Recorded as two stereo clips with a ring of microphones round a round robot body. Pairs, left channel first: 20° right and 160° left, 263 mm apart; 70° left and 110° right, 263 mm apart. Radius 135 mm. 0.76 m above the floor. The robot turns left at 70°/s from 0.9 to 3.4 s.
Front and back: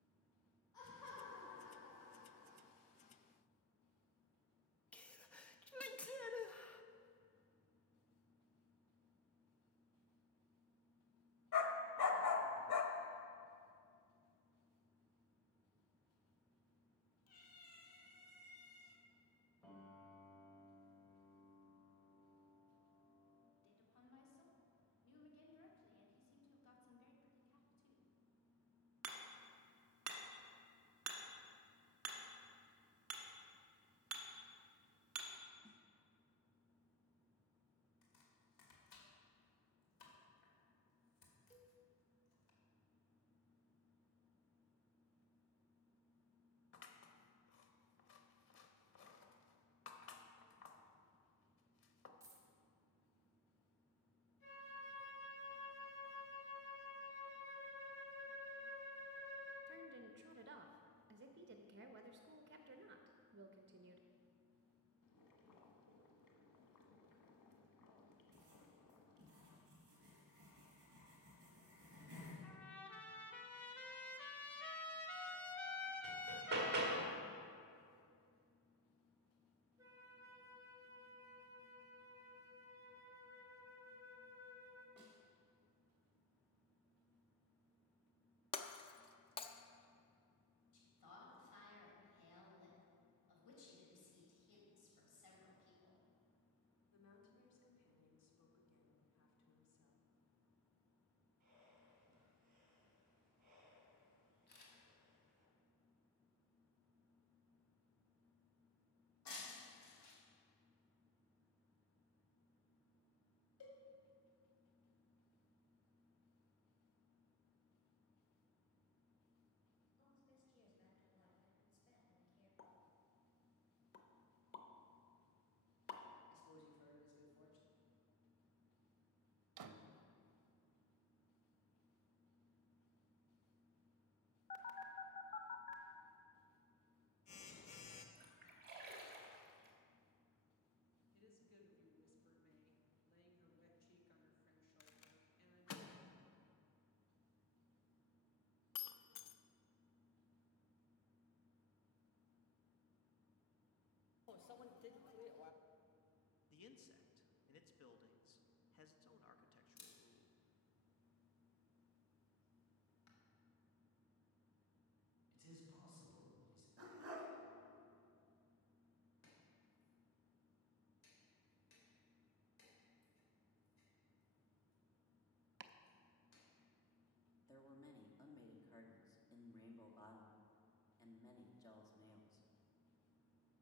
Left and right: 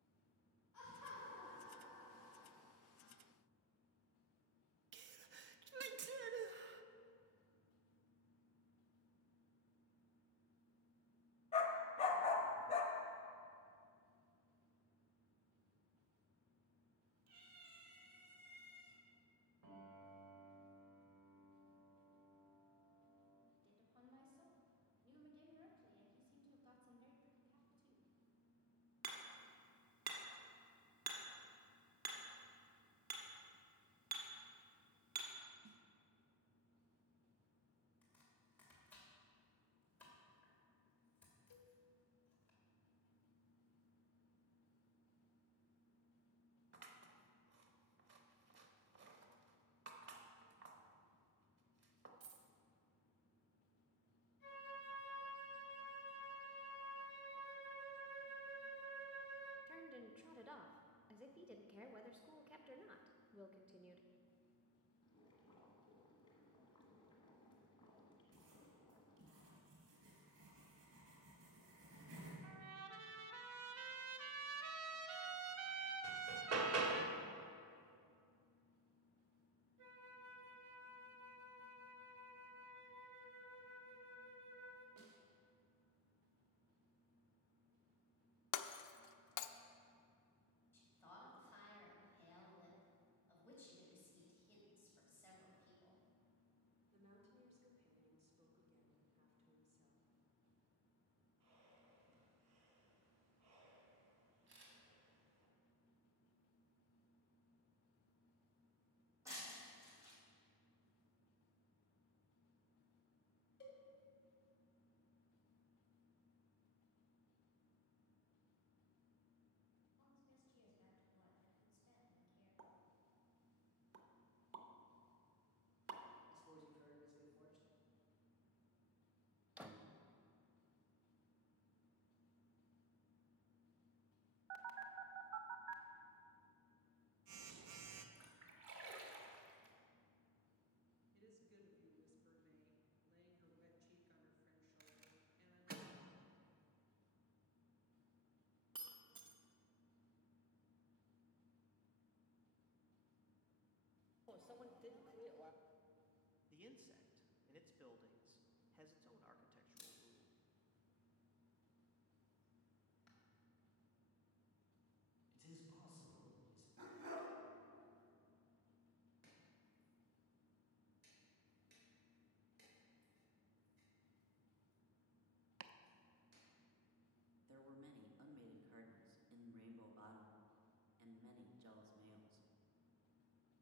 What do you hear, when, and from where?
0.7 s laughter: 55° left, 2.5 m; by 2.6 s 70° right, 2.5 m
4.9 s a sneeze: 105° right, 0.6 m
11.5 s a dog barking: straight ahead, 1.0 m
17.3 s a cat meowing: 80° right, 2 m
19.6 s a piano: 110° right, 2 m
23.6 s a woman speaking: 40° right, 2 m
29.0 s hammering: 170° right, 1.3 m
35.6 s a snare drum: 120° right, 0.5 m
38.0 s chopping: 15° right, 2 m
41.5 s a cowbell: 40° left, 1.0 m
46.7 s scissors: 65° right, 0.8 m
52.2 s a dropped coin: 125° right, 1.2 m
54.4 s a flute: 15° left, 4.5 m
59.7 s a woman speaking: 165° left, 0.6 m
65.0 s boiling: 5° right, 1.5 m
68.3 s writing: 150° right, 4 m
72.4 s a trumpet: 105° right, 0.9 m
76.0 s hammering: 150° right, 1.0 m
79.8 s a flute: 125° right, 1.1 m
85.0 s a snare drum: 150° right, 1.5 m
88.5 s breaking glass: 50° left, 0.6 m
90.7 s a woman speaking: 15° right, 4 m
96.9 s a woman speaking: 45° right, 2 m
101.4 s breathing: 145° right, 2.5 m
104.5 s a camera shutter: 70° right, 2 m
109.2 s breaking glass: 35° right, 4.5 m
113.6 s a cowbell: 15° left, 1.9 m
120.0 s a woman speaking: 40° left, 4.5 m
122.6 s a pop: 75° right, 0.8 m
126.3 s a man speaking: 25° right, 1.6 m
129.6 s a door slam: 165° left, 0.6 m
134.5 s a phone buzzing: 85° right, 0.6 m
138.2 s a splash: 150° right, 1.3 m
141.1 s a woman speaking: 70° right, 1.5 m
144.8 s a rattle: 55° right, 0.8 m
148.8 s breaking glass: 40° right, 0.5 m
154.3 s a microwave: 25° right, 0.7 m
156.5 s a man speaking: 30° right, 0.9 m
159.8 s a camera shutter: 20° right, 1.7 m
165.3 s a man speaking: straight ahead, 3.5 m
166.8 s a dog barking: 165° right, 1.5 m
169.2 s chopping: 65° right, 3 m
175.6 s chopping: 155° right, 0.5 m
177.5 s a man speaking: 100° right, 1.3 m